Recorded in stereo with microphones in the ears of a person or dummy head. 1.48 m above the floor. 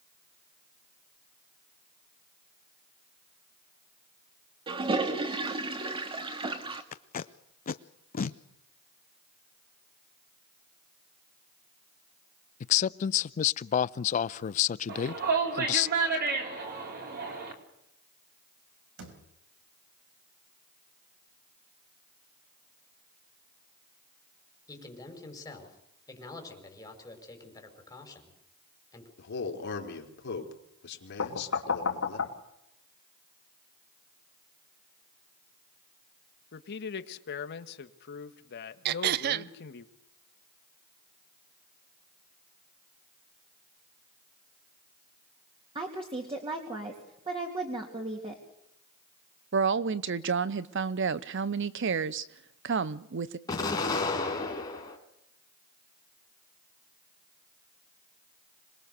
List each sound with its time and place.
4.7 s a toilet flushing: 25° right (ahead or behind), 1.7 m
6.9 s tape being pulled: 45° left (ahead or behind), 0.7 m
12.6 s a man speaking: 45° left (ahead or behind), 0.7 m
14.9 s a shout: 55° right (ahead or behind), 4.5 m
19.0 s a thud: 65° right (ahead or behind), 5 m
24.7 s a man speaking: 20° left (ahead or behind), 5.5 m
29.2 s a man speaking: 60° left (ahead or behind), 4.5 m
31.2 s knocking: 85° left, 3.5 m
36.5 s a man speaking: 65° left (ahead or behind), 1.6 m
38.9 s throat clearing: 55° right (ahead or behind), 0.7 m
45.8 s a woman speaking: 25° right (ahead or behind), 3 m
49.5 s a woman speaking: 55° right (ahead or behind), 0.9 m
53.5 s an explosion: 25° left (ahead or behind), 3.5 m